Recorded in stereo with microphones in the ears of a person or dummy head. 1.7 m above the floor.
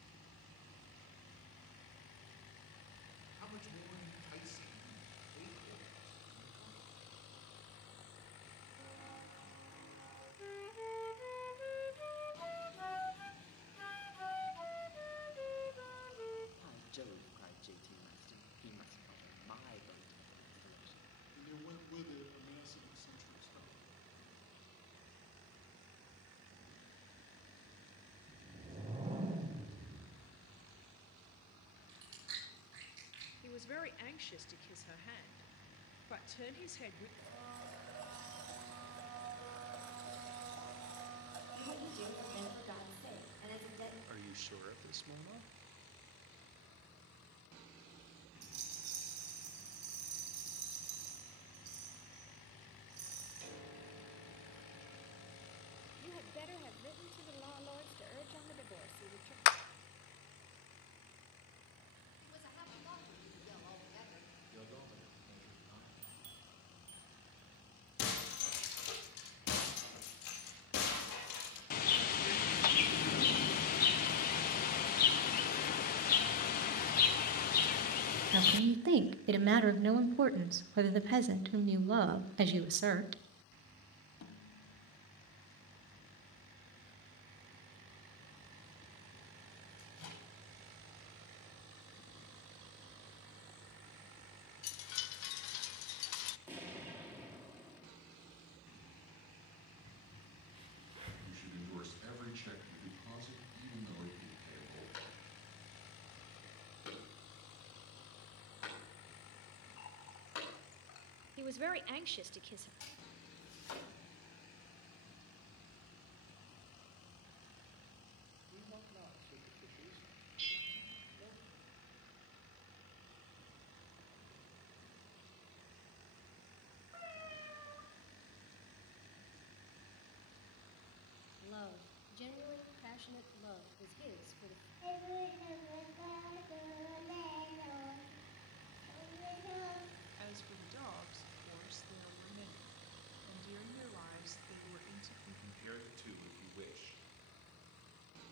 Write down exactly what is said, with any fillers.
How much more enticing acorns? By Jove, cried J T Maston, he must follow my boat to the installation. And there went with it a mass of eccentric stuff. He was very anxious to kiss her hand, but turned his head with... What you do has been for God's sake, and it's a dead... Are you sure of this, Mona? You had better have written to the law lords to urge on the divorce. You would try... Your daughter measured nine. How can you think it a matter of no importance whether the peasant whom you love, as you assert, every check you deposit, even though it be payable. He was very anxious to kiss her. You love not, said the fishes. Love, genuine, passionate love was his for the... As for the dogs, of course, there were many, and during their lives they were into... Compare the two if you wish.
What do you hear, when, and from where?
3.4 s a man speaking: 85° left, 3 m
8.8 s footsteps: 35° right (ahead or behind), 4 m; by 10.3 s 60° right (ahead or behind), 4 m
10.4 s a flute: 10° left (ahead or behind), 0.6 m
16.6 s a man speaking: 65° left (ahead or behind), 1.7 m
21.4 s a man speaking: 70° left (ahead or behind), 3 m
28.3 s a whoosh: 30° right (ahead or behind), 1.2 m
31.9 s chewing: 60° right (ahead or behind), 6.5 m
33.4 s a man speaking: 55° left (ahead or behind), 1.0 m
37.2 s a blender: 65° right (ahead or behind), 2.0 m
41.5 s a woman speaking: 80° right, 4 m
44.1 s a man speaking: 70° right (ahead or behind), 1.0 m
48.4 s a rattle: 55° right (ahead or behind), 3 m
53.4 s a piano: 80° right, 5.5 m
56.0 s a woman speaking: 10° left (ahead or behind), 1.2 m
59.5 s a clap: 40° left (ahead or behind), 0.5 m
62.2 s a woman speaking: 60° left (ahead or behind), 4 m
64.5 s a man speaking: 85° right, 4.5 m
66.0 s a bell: 55° right (ahead or behind), 3.5 m
68.0 s breaking glass: 50° left (ahead or behind), 6.5 m
71.7 s a bird: 40° left (ahead or behind), 0.9 m
78.3 s a woman speaking: 55° right (ahead or behind), 1.0 m
84.2 s a snare drum: 65° left (ahead or behind), 1.2 m
89.8 s a microwave: 65° left (ahead or behind), 8.5 m
94.6 s a chime: 75° left (ahead or behind), 0.5 m
96.5 s an explosion: 10° right (ahead or behind), 1.8 m
99.8 s a crack: 25° right (ahead or behind), 2 m
101.2 s a man speaking: 70° right (ahead or behind), 8 m
104.9 s a clap: 50° left (ahead or behind), 8 m
109.8 s a running tap: 65° left (ahead or behind), 3.5 m
111.4 s a man speaking: 50° right (ahead or behind), 0.8 m
112.8 s chopping: 60° left (ahead or behind), 9.5 m
118.5 s a man speaking: 45° right (ahead or behind), 4 m
120.4 s a bell: 65° right (ahead or behind), 9 m
126.9 s a cat meowing: 25° right (ahead or behind), 2.5 m
131.4 s a woman speaking: 70° left (ahead or behind), 1.5 m
134.8 s singing: 15° right (ahead or behind), 3.5 m
140.2 s a woman speaking: 75° right (ahead or behind), 1.2 m
145.2 s a man speaking: 80° right, 2.5 m